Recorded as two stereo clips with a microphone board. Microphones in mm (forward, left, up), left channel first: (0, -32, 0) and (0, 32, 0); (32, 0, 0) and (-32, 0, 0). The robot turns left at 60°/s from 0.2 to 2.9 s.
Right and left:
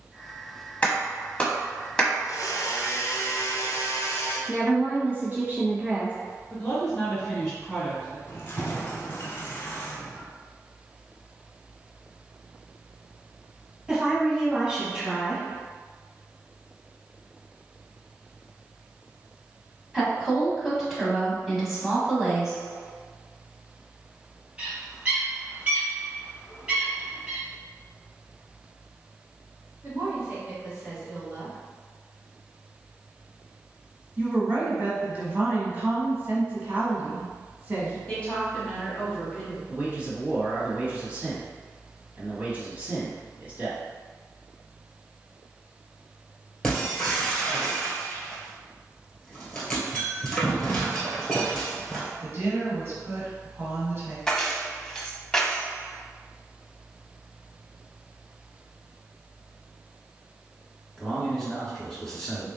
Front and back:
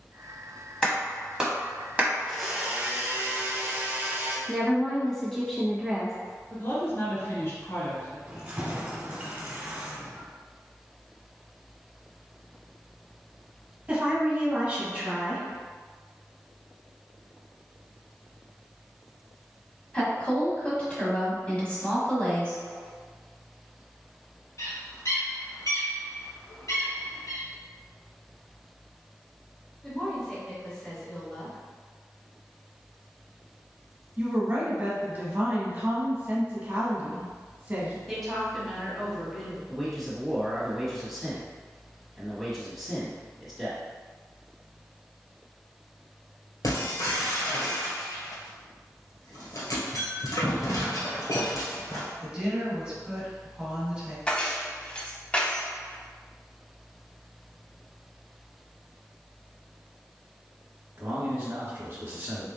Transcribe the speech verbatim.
Never mind this Egyptian address. But love is not a finished product. If I were you, I should try. Cut cold-cooked turbot into small fillets. Good morning, Saint Nicholas, says Ilva. You were right about the divine commonsensicality, said he. They talked the matter over bitterly. The wages of war are the wages of sin, and the wages of sin is death. The dinner was put upon the table. The long in his nostrils was the scent of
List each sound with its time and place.
0.8 s a clap: 90° right, 1.0 m; by 2.1 s 165° right, 1.0 m
2.2 s a blender: 80° right, 0.9 m; by 4.4 s 125° right, 0.9 m
4.5 s a woman speaking: 75° left, 1.1 m
6.5 s a woman speaking: 5° right, 1.4 m
8.3 s keys jangling: 125° right, 1.2 m
13.9 s a woman speaking: 140° left, 1.7 m
19.9 s a woman speaking: 25° left, 1.6 m
24.6 s a bird: 20° left, 1.9 m
29.8 s a woman speaking: 80° left, 1.8 m
34.2 s a woman speaking: 135° left, 1.3 m
38.1 s a woman speaking: 90° right, 1.4 m
39.7 s a man speaking: 95° left, 1.3 m
46.6 s breaking glass: 10° right, 1.5 m
52.2 s a woman speaking: 110° left, 1.8 m
54.3 s keys jangling: 25° right, 0.7 m
61.0 s a man speaking: 165° right, 1.1 m